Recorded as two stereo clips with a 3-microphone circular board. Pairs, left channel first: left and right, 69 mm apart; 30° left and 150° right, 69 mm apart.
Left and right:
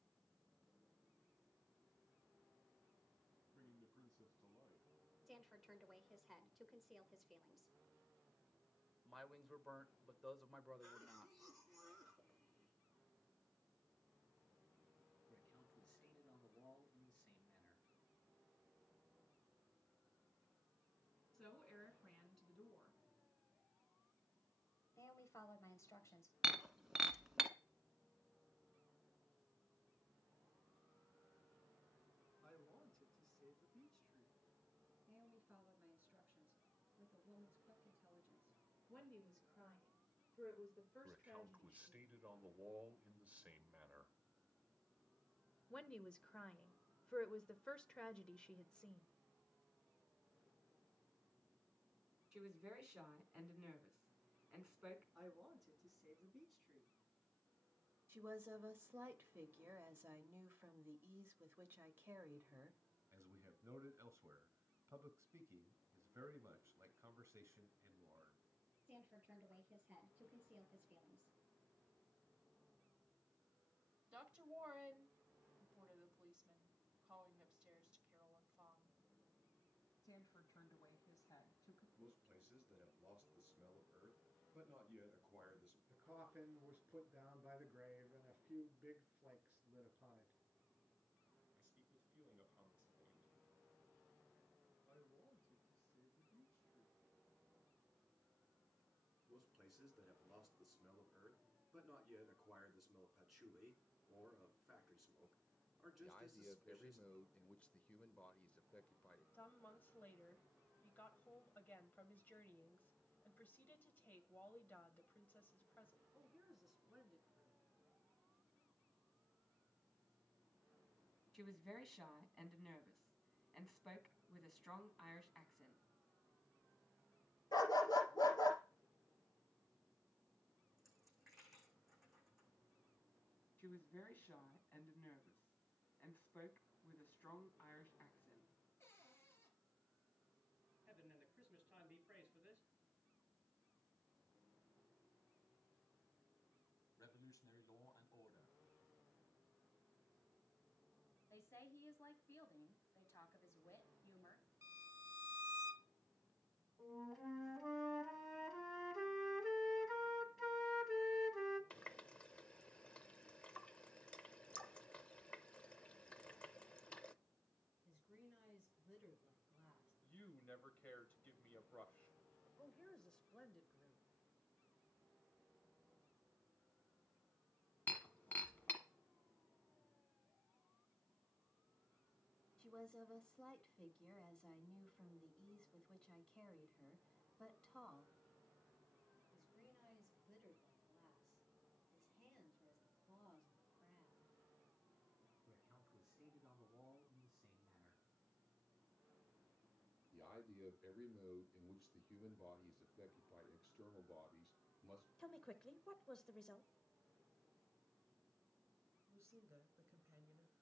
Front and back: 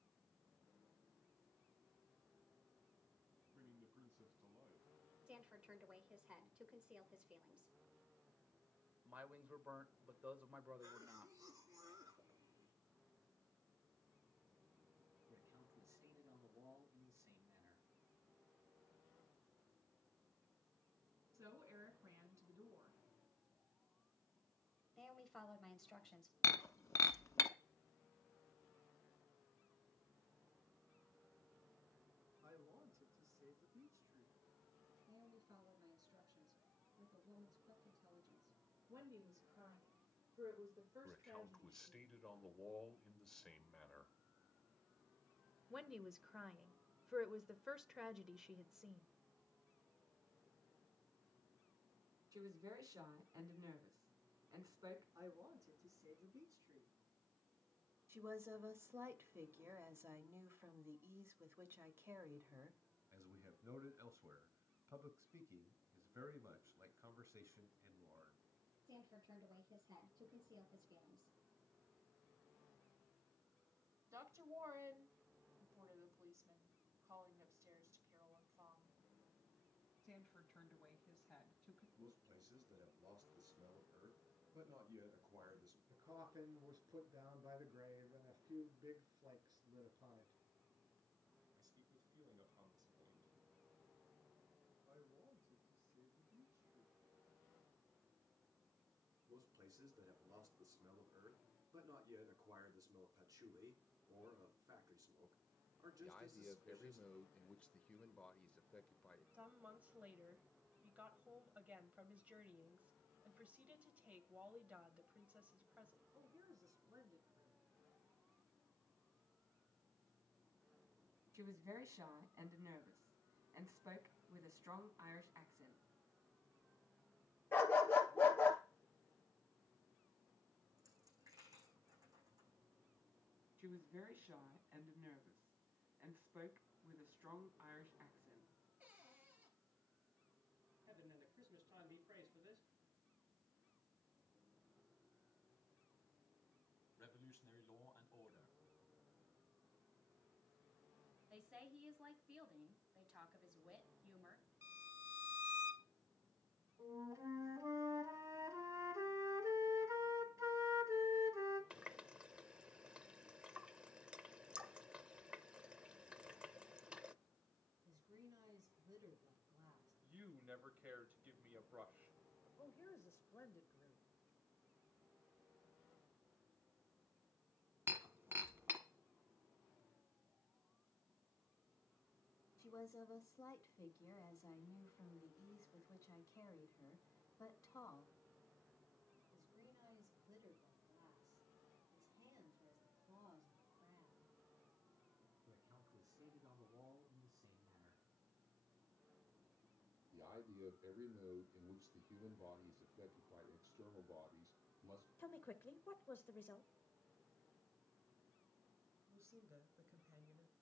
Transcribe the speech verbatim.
bringing the princess to life. Sandford turned away his head to conceal his feelings. My wings were burnt, but those of my brother were not. The account was stated on the wall in the same manner. So Eric ran to the door. Naomi followed my instructions. I wanted to save the beech tree. Naomi followed my instructions with a woman's quick intelligence. Wendy was crying, for it was the first tragedy. Her account was stated on the wall in the same manner. Wendy was crying, for it was the first tragedy she had seen. She was very shy and nervous, and spoke, I wanted to save the beech tree. She was of a slight figure, as I knew from the ease with which I carried her. As we have noted elsewhere, public speaking is very much like conversation in lard. Sandford turned away his head to conceal his feelings. Doctor Warren, reported a policeman, calling upstairs to Carol and Fong. Sandford turned away his head to... Most places that have lost the smell of earth, but not yet acquired this. The coffin was put down by the grave, and a few big flakes lit upon it. I speak with feeling upon this point. I wanted to save the beech tree. Most places that have lost the smell of earth, but not yet acquired the smell of patchouli or of factory smoke, are just the idea of every mode in which the human body is affected by it. Some months later, he got home again from his journeyings and proceeded to take Wali Dad, the princess's present. Oh, here is a splendid present. She was very shy and nervous, and spoke with a strong Irish accent. She was very shy and nervous, and spoke with a strong Irish accent. Heaven and the Christmas time be praised for this. Revolutionary law and order. They say he is like Fielding. They talk of his wit, humor. His green eyes glittered like glass. You never cared to give me a brush. Oh, here is a splendid broom. She was of a slight figure, as I knew from the ease with which I carried her, but tall. His green eyes glittered like glass. His hands were as the claws of a crab. The account was stated on the wall in the same manner. The idea of every mode in which the human body is affected by external bodies must... Tell me quickly, what was the result? Lucinda, the companion of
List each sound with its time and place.
3.5 s a man speaking: 160° left, 2 m
5.3 s a woman speaking: 175° right, 1.3 m
9.1 s a man speaking: straight behind, 0.9 m
10.8 s a cough: straight behind, 4.5 m
15.3 s a man speaking: 165° left, 4.5 m
21.3 s a woman speaking: 175° left, 4.5 m
25.0 s a woman speaking: 115° left, 2 m
26.4 s breaking glass: 10° right, 0.8 m
32.4 s a man speaking: 170° left, 3 m
35.1 s a woman speaking: 155° right, 5 m
38.9 s a woman speaking: 170° left, 5.5 m
41.0 s a man speaking: 45° right, 1.3 m
45.7 s a woman speaking: 145° left, 0.8 m
52.3 s a woman speaking: 165° right, 4 m
55.1 s a man speaking: straight behind, 3 m
58.1 s a woman speaking: 130° right, 1.1 m
63.1 s a man speaking: 125° right, 1.8 m
68.9 s a woman speaking: 155° right, 6.5 m
74.1 s a woman speaking: 160° right, 1.7 m
80.0 s a woman speaking: 105° left, 2.5 m
82.0 s a man speaking: 165° right, 6 m
85.9 s a man speaking: 160° right, 6.5 m
91.6 s a man speaking: 165° right, 5 m
94.8 s a man speaking: 170° left, 4 m
99.3 s a man speaking: 175° right, 5 m
106.0 s a man speaking: 65° left, 0.8 m
109.3 s a woman speaking: 150° left, 1.9 m
116.1 s a woman speaking: 175° right, 3 m
121.3 s a woman speaking: straight behind, 2 m
127.5 s a dog barking: 90° left, 2.0 m
130.7 s a dropped coin: 175° right, 7.5 m
133.6 s a woman speaking: 150° left, 3.5 m
138.8 s a cupboard door: 145° left, 3.5 m
140.9 s a man speaking: 165° right, 6.5 m
147.0 s a man speaking: 75° left, 2 m
151.3 s a woman speaking: 135° left, 3 m
154.6 s a violin: 120° right, 0.6 m
156.8 s a flute: straight behind, 2.0 m
161.7 s a running tap: 150° left, 0.5 m
167.8 s a woman speaking: 165° right, 6.5 m
170.0 s a man speaking: 150° left, 1.7 m
172.6 s a woman speaking: 15° left, 1.0 m
177.9 s breaking glass: 155° left, 1.5 m
182.6 s a woman speaking: 15° left, 1.4 m
189.3 s a woman speaking: 175° left, 8 m
195.5 s a man speaking: 170° right, 2.5 m
200.1 s a man speaking: straight behind, 6.5 m
205.2 s a woman speaking: 15° left, 1.2 m
209.1 s a woman speaking: 125° right, 2 m